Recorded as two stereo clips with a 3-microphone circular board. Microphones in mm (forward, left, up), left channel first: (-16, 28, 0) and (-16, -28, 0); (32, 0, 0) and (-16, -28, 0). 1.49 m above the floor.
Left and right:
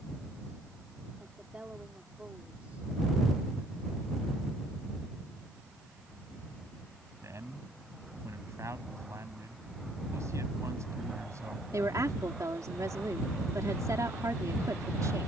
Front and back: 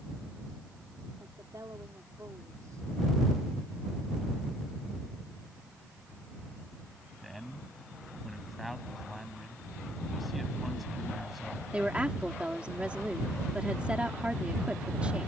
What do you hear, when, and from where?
1.2 s a woman speaking: 155° right
7.2 s a man speaking: 60° right
11.7 s a woman speaking: 80° right